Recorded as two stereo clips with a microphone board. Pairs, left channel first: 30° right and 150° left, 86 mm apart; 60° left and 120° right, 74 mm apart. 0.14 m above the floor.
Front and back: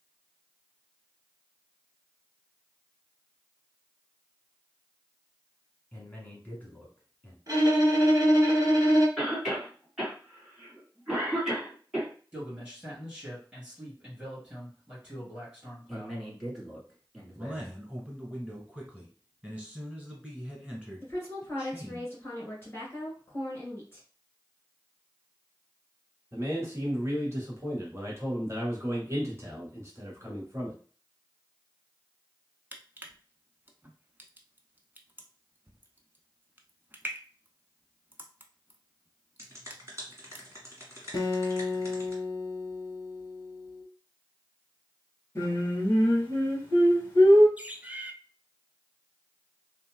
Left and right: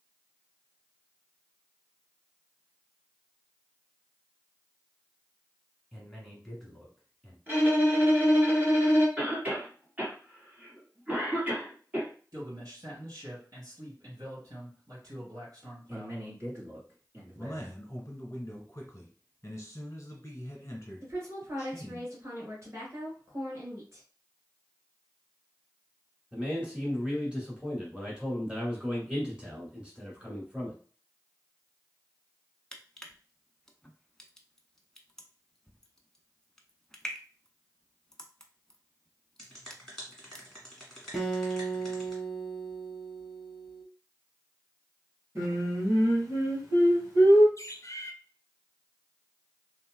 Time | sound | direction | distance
5.9 | a man speaking | 20° right | 1.3 m
7.5 | a violin | straight behind | 1.6 m
9.2 | a cough | 130° right | 1.7 m
12.3 | a man speaking | 130° right | 2 m
15.9 | a man speaking | 125° right | 1.7 m
17.4 | a man speaking | 70° left | 1.3 m
21.0 | a woman speaking | 85° right | 1.7 m
26.3 | a man speaking | 170° left | 1.4 m
32.7 | crushing | 125° left | 0.5 m
39.4 | a finger snap | 140° left | 1.7 m
41.1 | a guitar | 40° right | 1.0 m
45.4 | singing | 85° right | 2 m
47.6 | a bird | 80° left | 0.5 m